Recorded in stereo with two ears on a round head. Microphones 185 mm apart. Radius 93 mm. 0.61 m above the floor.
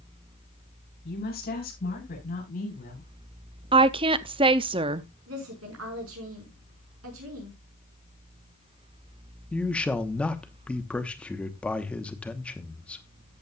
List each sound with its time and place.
1.1 s a woman speaking: 50° left (ahead or behind), 8 m; by 3.1 s 40° left (ahead or behind), 8.5 m
3.7 s a woman speaking: 25° right (ahead or behind), 0.6 m
5.3 s a woman speaking: 75° right (ahead or behind), 5.5 m
9.5 s a man speaking: 5° left (ahead or behind), 1.0 m